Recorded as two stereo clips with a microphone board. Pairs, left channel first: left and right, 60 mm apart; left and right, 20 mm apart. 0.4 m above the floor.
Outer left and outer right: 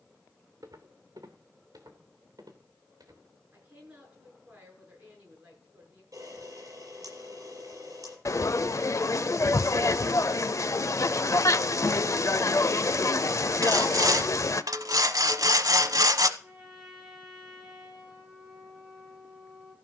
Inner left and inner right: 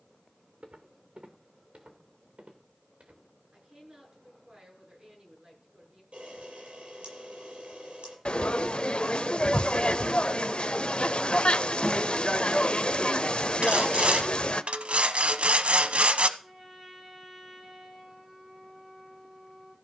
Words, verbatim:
came out to inquire whether Andy would like to go to the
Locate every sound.
0.6 s footsteps: 80° right, 1.9 m; by 3.2 s 75° right (ahead or behind), 3.5 m
3.5 s a woman speaking: 25° right (ahead or behind), 6.5 m
6.1 s a camera shutter: 60° right (ahead or behind), 7.5 m
8.2 s frying: 55° left (ahead or behind), 0.6 m
13.6 s sawing: 75° right (ahead or behind), 0.8 m
16.4 s a trumpet: 15° right (ahead or behind), 4.5 m